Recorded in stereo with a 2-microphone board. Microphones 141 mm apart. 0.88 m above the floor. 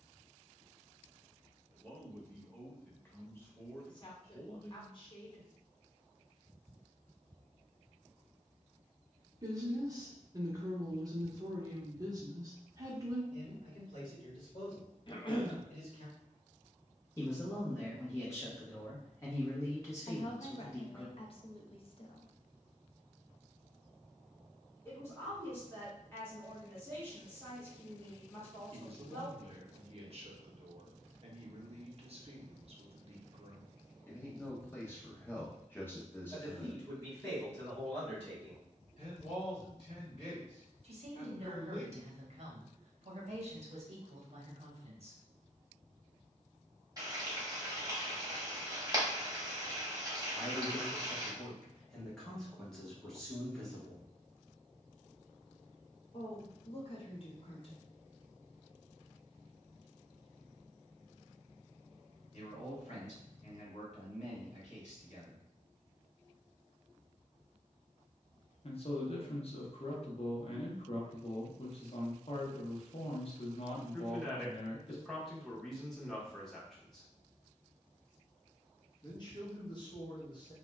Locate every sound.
1.7 s a man speaking: 15° left (ahead or behind), 0.8 m
3.9 s a woman speaking: 40° left (ahead or behind), 0.9 m
9.4 s a woman speaking: 25° right (ahead or behind), 0.6 m
13.3 s a man speaking: 55° left (ahead or behind), 1.3 m
15.1 s a cough: 40° left (ahead or behind), 0.5 m
17.2 s a man speaking: 20° left (ahead or behind), 0.8 m
20.1 s a woman speaking: 45° left (ahead or behind), 0.5 m
24.9 s a woman speaking: 15° left (ahead or behind), 1.1 m
28.7 s a man speaking: 50° right (ahead or behind), 0.7 m
34.1 s a man speaking: 15° left (ahead or behind), 0.6 m
36.3 s a man speaking: 20° left (ahead or behind), 1.2 m
39.0 s a man speaking: 55° left (ahead or behind), 1.4 m
40.8 s a woman speaking: 55° right (ahead or behind), 0.9 m
47.0 s frying: 30° right (ahead or behind), 0.9 m
50.3 s a man speaking: 5° left (ahead or behind), 0.8 m
56.1 s a woman speaking: 45° left (ahead or behind), 0.8 m
62.3 s a man speaking: 60° left (ahead or behind), 1.5 m
68.6 s a man speaking: 50° left (ahead or behind), 0.7 m
73.9 s a man speaking: 5° left (ahead or behind), 0.6 m
79.0 s a man speaking: 35° left (ahead or behind), 0.9 m